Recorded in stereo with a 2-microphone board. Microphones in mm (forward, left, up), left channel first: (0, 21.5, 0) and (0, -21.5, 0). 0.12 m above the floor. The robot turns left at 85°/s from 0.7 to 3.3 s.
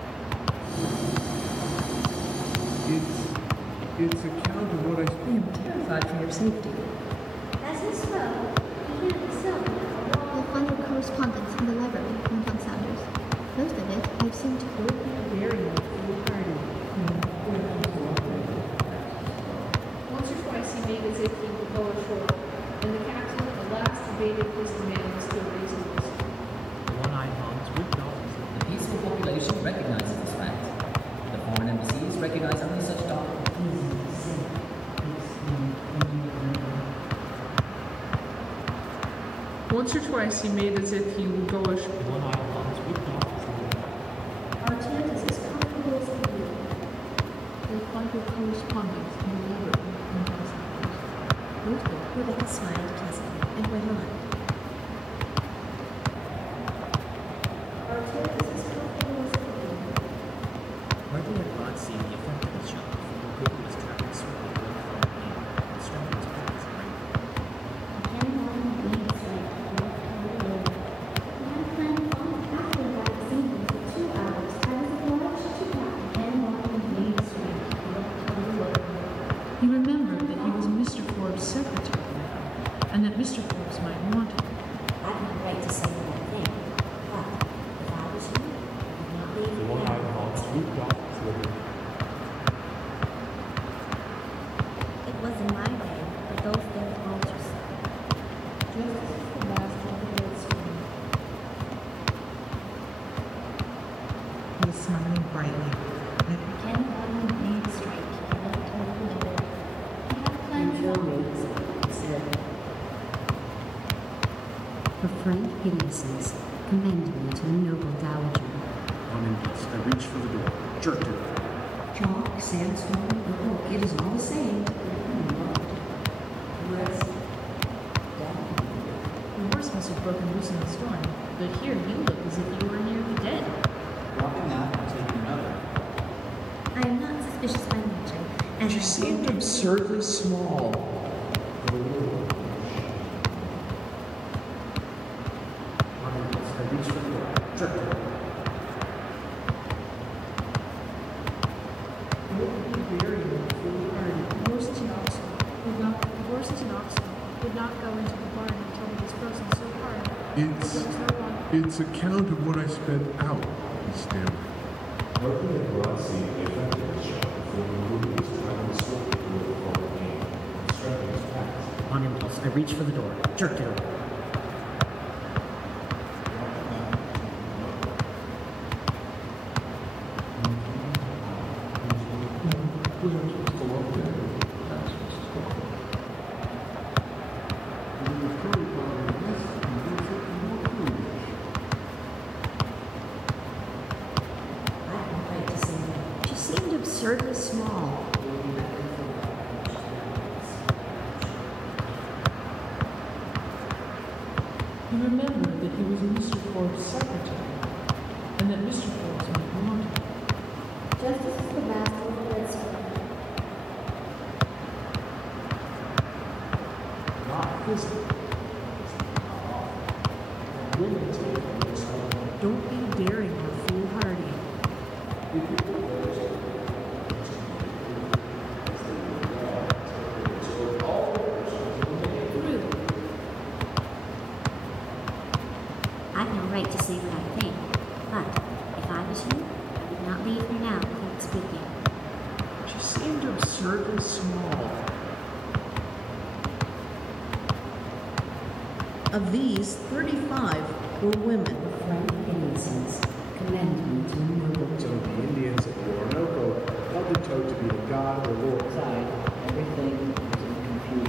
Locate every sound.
2.9 s a man speaking: 5° right (ahead or behind), 1.7 m; by 5.2 s 30° right (ahead or behind), 1.7 m
5.2 s a woman speaking: centre (ahead or behind), 2 m
7.6 s a woman speaking: 20° right (ahead or behind), 5.5 m
10.3 s a woman speaking: 25° left (ahead or behind), 1.1 m
14.8 s a woman speaking: 20° right (ahead or behind), 1.5 m
16.9 s a man speaking: 65° right (ahead or behind), 7 m
20.1 s a woman speaking: 30° right (ahead or behind), 3.5 m
26.9 s a man speaking: 30° right (ahead or behind), 1.1 m
28.5 s a man speaking: 30° left (ahead or behind), 2.5 m
33.4 s a woman speaking: 20° left (ahead or behind), 4 m
39.7 s a woman speaking: 30° right (ahead or behind), 1.3 m
42.0 s a man speaking: 5° left (ahead or behind), 3.5 m
44.6 s a woman speaking: 5° right (ahead or behind), 5 m
47.7 s a woman speaking: 20° left (ahead or behind), 1.1 m
52.1 s a woman speaking: 10° right (ahead or behind), 1.7 m
57.9 s a woman speaking: 40° right (ahead or behind), 6 m
61.1 s a man speaking: 15° right (ahead or behind), 1.4 m
68.0 s a woman speaking: 35° right (ahead or behind), 1.7 m
72.5 s a woman speaking: 65° right (ahead or behind), 2.5 m
76.0 s a woman speaking: 10° right (ahead or behind), 6 m
79.6 s a woman speaking: 20° left (ahead or behind), 1.3 m
85.0 s a woman speaking: 65° right (ahead or behind), 3 m
89.6 s a man speaking: 60° right (ahead or behind), 2 m
95.1 s a woman speaking: 15° left (ahead or behind), 1.2 m
98.7 s a woman speaking: 15° right (ahead or behind), 4 m
104.6 s a woman speaking: 20° right (ahead or behind), 1.4 m
106.5 s a woman speaking: 5° left (ahead or behind), 3 m
110.5 s a woman speaking: 60° right (ahead or behind), 3 m
115.0 s a woman speaking: 15° right (ahead or behind), 1.2 m
119.1 s a man speaking: 5° left (ahead or behind), 1.6 m
121.9 s a woman speaking: 20° left (ahead or behind), 2 m
124.8 s a woman speaking: 35° right (ahead or behind), 4 m
129.4 s a woman speaking: 20° right (ahead or behind), 1.7 m
134.2 s a man speaking: 15° right (ahead or behind), 4.5 m
136.8 s a woman speaking: centre (ahead or behind), 2.5 m
138.7 s a woman speaking: 10° right (ahead or behind), 1.8 m
141.6 s a man speaking: 40° right (ahead or behind), 6.5 m
146.0 s a man speaking: 30° right (ahead or behind), 4 m
152.3 s a woman speaking: 45° right (ahead or behind), 2 m
154.3 s a woman speaking: 10° right (ahead or behind), 2.5 m
156.2 s a woman speaking: 30° right (ahead or behind), 1.2 m
160.4 s a man speaking: 10° right (ahead or behind), 1.1 m
165.2 s a man speaking: 30° right (ahead or behind), 6 m
171.9 s a man speaking: 30° right (ahead or behind), 1.4 m
176.3 s a man speaking: 10° right (ahead or behind), 3.5 m
180.3 s a man speaking: 15° right (ahead or behind), 6 m
182.4 s a man speaking: 35° right (ahead or behind), 3.5 m
188.0 s a man speaking: 40° left (ahead or behind), 2 m
194.9 s a woman speaking: 25° left (ahead or behind), 5 m
196.3 s a woman speaking: 25° right (ahead or behind), 1.1 m
198.2 s a man speaking: 55° right (ahead or behind), 6.5 m
204.9 s a woman speaking: 40° right (ahead or behind), 3 m
211.0 s a woman speaking: 40° right (ahead or behind), 4.5 m
217.2 s a man speaking: 20° right (ahead or behind), 4.5 m
222.4 s a woman speaking: 5° left (ahead or behind), 1.1 m
225.3 s a man speaking: 30° right (ahead or behind), 6 m
232.3 s a woman speaking: 30° right (ahead or behind), 3.5 m
236.1 s a woman speaking: 25° left (ahead or behind), 1.3 m
242.7 s a woman speaking: 35° right (ahead or behind), 1.4 m
249.1 s a woman speaking: 10° left (ahead or behind), 1.3 m
251.6 s a woman speaking: 50° right (ahead or behind), 3.5 m
254.8 s a man speaking: 20° left (ahead or behind), 2.5 m
258.7 s a man speaking: 30° right (ahead or behind), 2.5 m